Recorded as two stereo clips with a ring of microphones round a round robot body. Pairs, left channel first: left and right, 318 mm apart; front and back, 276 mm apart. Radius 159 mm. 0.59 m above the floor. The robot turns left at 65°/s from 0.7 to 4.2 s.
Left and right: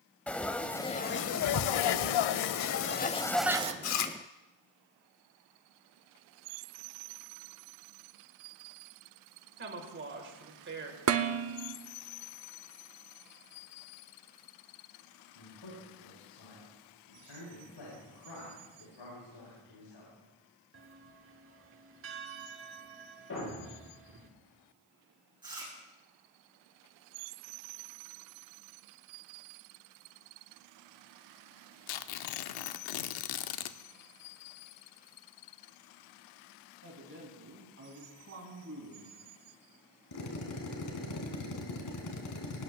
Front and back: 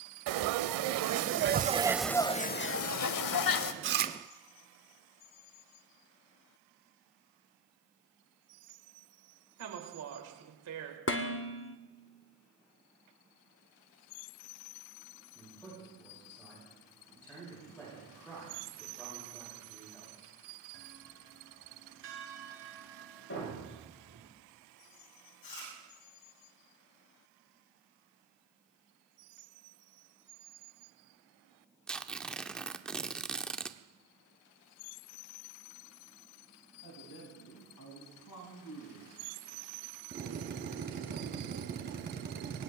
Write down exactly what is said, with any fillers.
Camouflage for the bear. Turn to play and cry to Charlie Clark to himself. Evidently, I was plum blue.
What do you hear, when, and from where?
0.3 s frying: 175° left, 0.8 m; by 3.7 s 20° right, 0.8 m
3.8 s chewing: 135° left, 1.1 m; by 4.2 s 115° left, 1.1 m
9.6 s a woman speaking: 140° right, 2.5 m
11.1 s dishes clattering: 45° right, 0.7 m
15.3 s a man speaking: 85° left, 9.5 m
20.7 s a bell: 135° right, 1.4 m
23.3 s a thud: 40° left, 8.5 m
25.4 s chewing: 15° right, 5.5 m
31.9 s tearing paper: 85° left, 0.8 m
36.8 s a man speaking: 40° right, 4 m
40.1 s a drill: 125° left, 2.5 m